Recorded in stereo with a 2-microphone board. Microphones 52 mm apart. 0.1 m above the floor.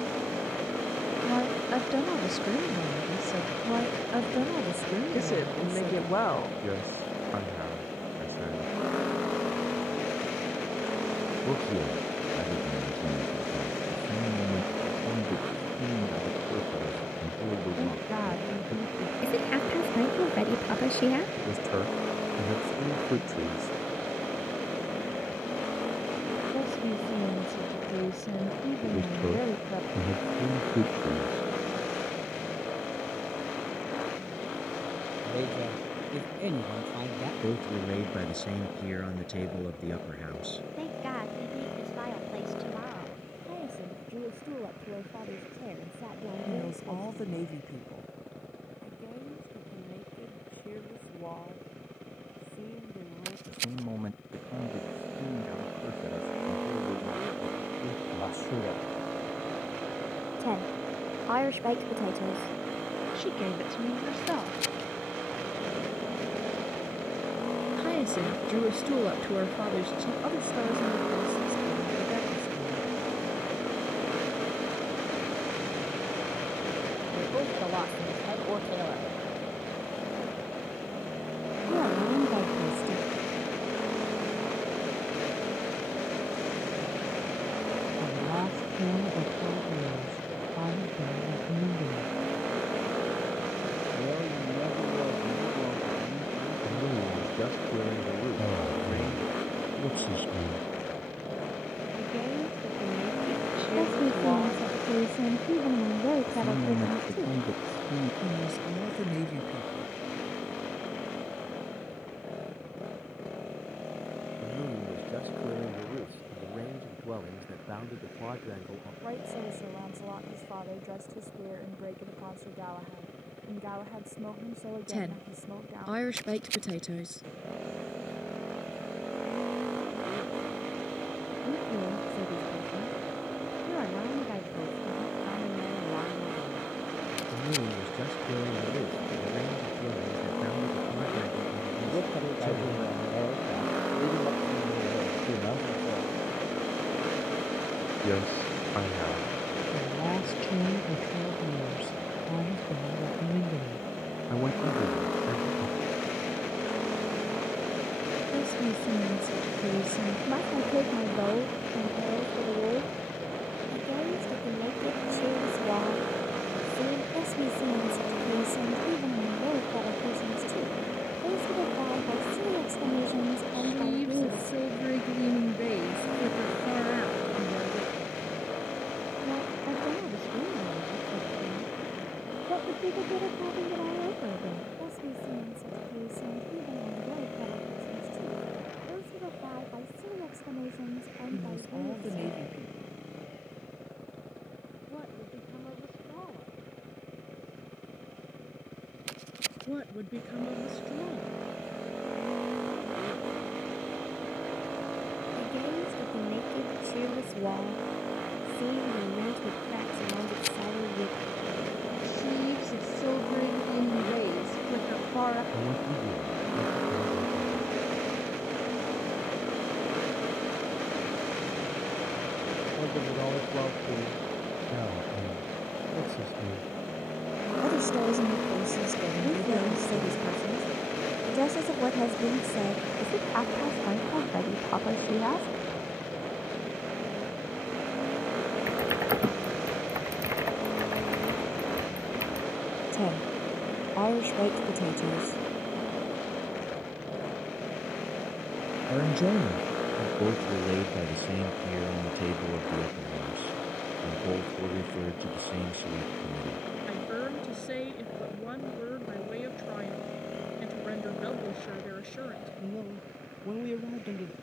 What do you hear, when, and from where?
1.2 s a woman speaking: centre (ahead or behind)
3.6 s a woman speaking: 55° right (ahead or behind)
5.1 s a woman speaking: 70° left (ahead or behind)
6.6 s a man speaking: 45° right (ahead or behind)
11.4 s a man speaking: 20° left (ahead or behind)
13.9 s a man speaking: 30° left (ahead or behind)
17.8 s a woman speaking: 10° right (ahead or behind)
19.2 s a woman speaking: 30° left (ahead or behind)
21.4 s a man speaking: 80° right
26.5 s a woman speaking: 85° left
28.8 s a man speaking: 25° right (ahead or behind)
35.2 s a man speaking: 40° right (ahead or behind)
37.4 s a man speaking: 20° left (ahead or behind)
40.8 s a woman speaking: 5° right (ahead or behind)
43.4 s a woman speaking: 50° right (ahead or behind)
46.5 s a woman speaking: 80° left
48.8 s a woman speaking: 35° left (ahead or behind)
53.5 s a man speaking: 35° right (ahead or behind)
58.1 s a man speaking: 65° left (ahead or behind)
60.4 s a woman speaking: 55° right (ahead or behind)
63.1 s a woman speaking: 10° right (ahead or behind)
67.8 s a woman speaking: 20° right (ahead or behind)
70.2 s a woman speaking: 25° right (ahead or behind)
77.2 s a woman speaking: 40° right (ahead or behind)
81.7 s a woman speaking: 50° right (ahead or behind)
88.0 s a woman speaking: 80° right
94.0 s a man speaking: 80° right
96.6 s a man speaking: 70° left (ahead or behind)
98.4 s a man speaking: 35° left (ahead or behind)
101.9 s a woman speaking: 25° right (ahead or behind)
103.8 s a woman speaking: 25° left (ahead or behind)
106.3 s a man speaking: 60° left (ahead or behind)
108.2 s a woman speaking: 5° right (ahead or behind)
114.4 s a man speaking: 35° right (ahead or behind)
119.0 s a woman speaking: 80° right
124.9 s a woman speaking: 10° right (ahead or behind)
131.4 s a woman speaking: 45° right (ahead or behind)
133.7 s a woman speaking: 5° left (ahead or behind)
137.3 s a man speaking: 10° left (ahead or behind)
141.8 s a man speaking: 55° left (ahead or behind)
148.0 s a man speaking: 35° left (ahead or behind)
149.7 s a woman speaking: 25° left (ahead or behind)
154.3 s a man speaking: 60° left (ahead or behind)
158.3 s a woman speaking: 25° left (ahead or behind)
160.3 s a woman speaking: 30° right (ahead or behind)
163.7 s a woman speaking: 55° right (ahead or behind)
167.1 s a woman speaking: 55° right (ahead or behind)
173.5 s a woman speaking: 30° left (ahead or behind)
179.2 s a woman speaking: 80° right
184.8 s a woman speaking: 80° right
191.3 s a woman speaking: 35° right (ahead or behind)
194.9 s a woman speaking: 25° left (ahead or behind)
199.7 s a woman speaking: 5° right (ahead or behind)
205.4 s a woman speaking: 50° right (ahead or behind)
212.0 s a woman speaking: 80° left
215.5 s a man speaking: 60° right (ahead or behind)
222.8 s a man speaking: 75° left (ahead or behind)
224.7 s a man speaking: 85° right
227.6 s a woman speaking: 60° right (ahead or behind)
229.2 s a woman speaking: 5° left (ahead or behind)
233.0 s a woman speaking: 35° left (ahead or behind)
238.7 s typing on a keyboard: 75° right (ahead or behind)
242.9 s a woman speaking: 50° left (ahead or behind)
248.9 s a man speaking: 15° right (ahead or behind)
250.2 s a man speaking: 40° right (ahead or behind)
256.9 s a woman speaking: 15° left (ahead or behind)
262.6 s a man speaking: 25° right (ahead or behind)